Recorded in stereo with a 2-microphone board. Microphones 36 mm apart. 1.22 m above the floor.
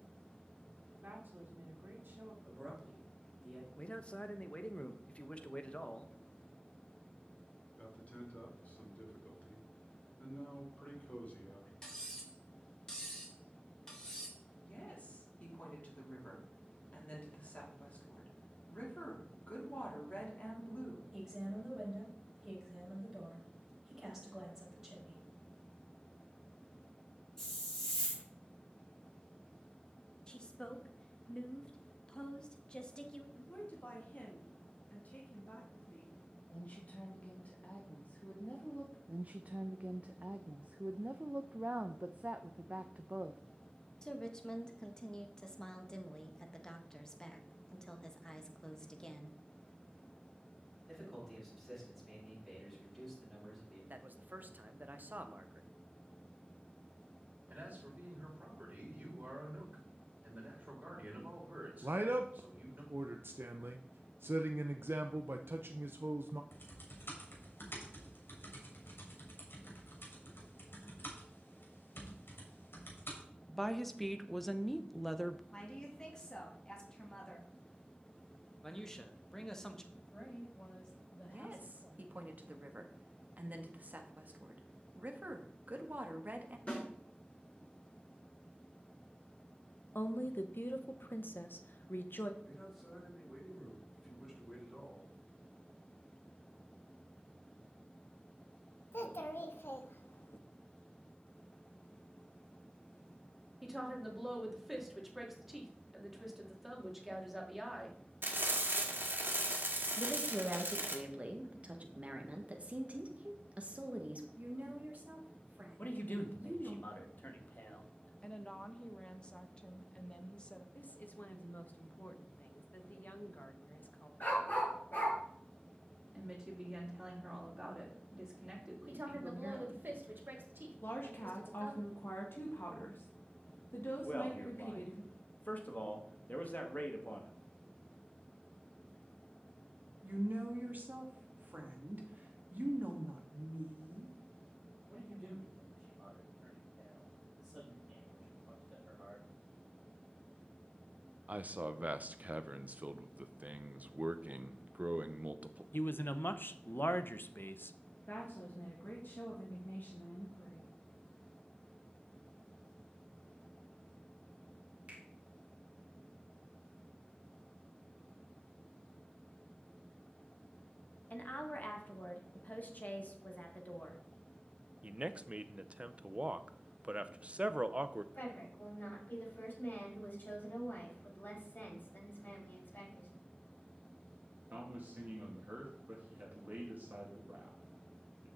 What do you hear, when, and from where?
0.9 s a woman speaking: 65° right (ahead or behind), 2 m
2.4 s a man speaking: 10° right (ahead or behind), 2.5 m
3.8 s a man speaking: 35° left (ahead or behind), 1.1 m
7.8 s a man speaking: 45° left (ahead or behind), 3.5 m
11.8 s cutlery clinking: 20° left (ahead or behind), 3 m
14.6 s a woman speaking: 45° left (ahead or behind), 3 m
21.1 s a woman speaking: 10° right (ahead or behind), 5.5 m
27.4 s a hiss: 15° left (ahead or behind), 6.5 m
30.3 s a woman speaking: 25° left (ahead or behind), 1.5 m
33.4 s a woman speaking: 45° left (ahead or behind), 2.5 m
36.5 s a woman speaking: 45° left (ahead or behind), 1.8 m
39.1 s a woman speaking: 45° right (ahead or behind), 0.5 m
44.0 s a woman speaking: 20° left (ahead or behind), 1.2 m
50.9 s a man speaking: centre (ahead or behind), 6 m
53.9 s a man speaking: 50° right (ahead or behind), 1.0 m
57.5 s a man speaking: 45° right (ahead or behind), 5.5 m
61.8 s a man speaking: 85° right, 0.6 m
66.5 s typing on a keyboard: 75° left (ahead or behind), 2.5 m
73.5 s a woman speaking: 10° left (ahead or behind), 0.8 m
75.5 s a woman speaking: 20° left (ahead or behind), 2.5 m
78.6 s a man speaking: 15° left (ahead or behind), 1.2 m
79.9 s a woman speaking: 30° left (ahead or behind), 6.5 m
81.3 s a woman speaking: 45° right (ahead or behind), 1.4 m
86.7 s a snare drum: 35° left (ahead or behind), 6.5 m
90.0 s a woman speaking: 65° left (ahead or behind), 0.8 m
92.4 s a man speaking: 10° left (ahead or behind), 4 m
98.9 s a child speaking: 75° left (ahead or behind), 1.3 m
103.6 s a woman speaking: 5° right (ahead or behind), 2 m
108.2 s frying: 80° right, 2 m
110.0 s a woman speaking: 35° right (ahead or behind), 1.6 m
114.4 s a woman speaking: 45° right (ahead or behind), 1.7 m
115.8 s a man speaking: 55° left (ahead or behind), 2.0 m
118.2 s a woman speaking: 25° left (ahead or behind), 1.4 m
120.7 s a woman speaking: 50° left (ahead or behind), 1.4 m
124.2 s a dog barking: 55° left (ahead or behind), 7 m
126.1 s a woman speaking: 10° right (ahead or behind), 2.5 m
128.9 s a woman speaking: 60° right (ahead or behind), 2.5 m
130.8 s a woman speaking: 80° left, 1.6 m
134.0 s a man speaking: 50° left (ahead or behind), 1.8 m
140.0 s a woman speaking: 50° right (ahead or behind), 2 m
144.9 s a man speaking: 5° right (ahead or behind), 5.5 m
151.3 s a man speaking: 45° right (ahead or behind), 0.8 m
155.7 s a man speaking: 70° left (ahead or behind), 0.8 m
158.0 s a woman speaking: 65° left (ahead or behind), 1.8 m
164.9 s a finger snap: 35° right (ahead or behind), 3.5 m
171.1 s a woman speaking: 45° left (ahead or behind), 1.8 m
174.8 s a man speaking: 35° right (ahead or behind), 0.6 m
178.1 s a woman speaking: 60° left (ahead or behind), 6 m
184.5 s a man speaking: 50° right (ahead or behind), 2.5 m